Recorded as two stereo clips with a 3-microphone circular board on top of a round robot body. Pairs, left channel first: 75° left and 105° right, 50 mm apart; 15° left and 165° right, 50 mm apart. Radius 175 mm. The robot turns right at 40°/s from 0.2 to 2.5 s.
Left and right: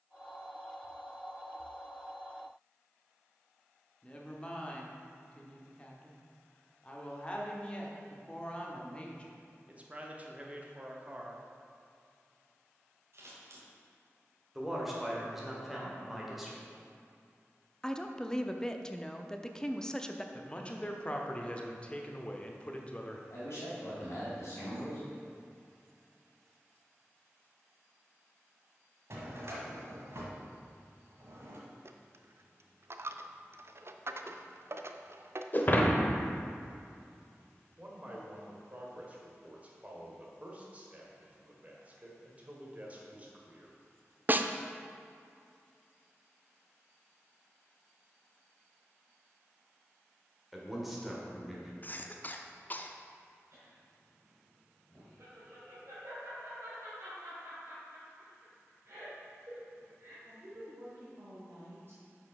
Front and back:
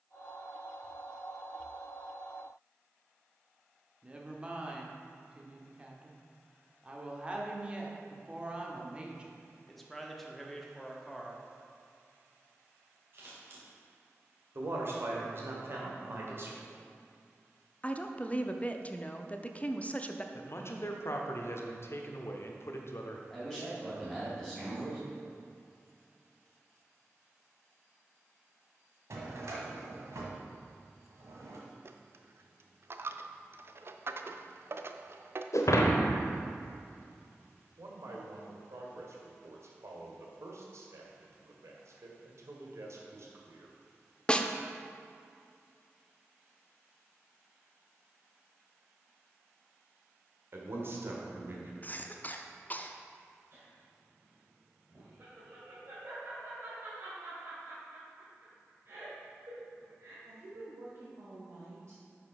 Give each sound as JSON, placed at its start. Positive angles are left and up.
{"t": 4.0, "sound": "a woman speaking", "azimuth_deg": 135, "distance_m": 1.6}
{"t": 9.7, "sound": "a man speaking", "azimuth_deg": -70, "distance_m": 1.5}
{"t": 13.1, "sound": "scissors", "azimuth_deg": -130, "distance_m": 2.5}
{"t": 14.6, "sound": "a man speaking", "azimuth_deg": 170, "distance_m": 2.5}
{"t": 17.8, "sound": "a woman speaking", "azimuth_deg": 15, "distance_m": 0.8}
{"t": 20.3, "sound": "a man speaking", "azimuth_deg": 15, "distance_m": 1.2}
{"t": 23.3, "sound": "a man speaking", "azimuth_deg": 110, "distance_m": 3.0}
{"t": 29.1, "sound": "a drawer", "azimuth_deg": -140, "distance_m": 1.4}
{"t": 31.9, "sound": "a dropped coin", "azimuth_deg": -130, "distance_m": 0.6}
{"t": 35.5, "sound": "breaking glass", "azimuth_deg": 20, "distance_m": 0.9}
{"t": 37.8, "sound": "a man speaking", "azimuth_deg": -165, "distance_m": 2.0}
{"t": 44.3, "sound": "a snare drum", "azimuth_deg": -55, "distance_m": 0.5}
{"t": 50.5, "sound": "a man speaking", "azimuth_deg": 170, "distance_m": 2.0}
{"t": 51.8, "sound": "a cough", "azimuth_deg": 50, "distance_m": 1.0}
{"t": 53.5, "sound": "laughter", "azimuth_deg": -140, "distance_m": 3.0}
{"t": 60.2, "sound": "a woman speaking", "azimuth_deg": -145, "distance_m": 2.5}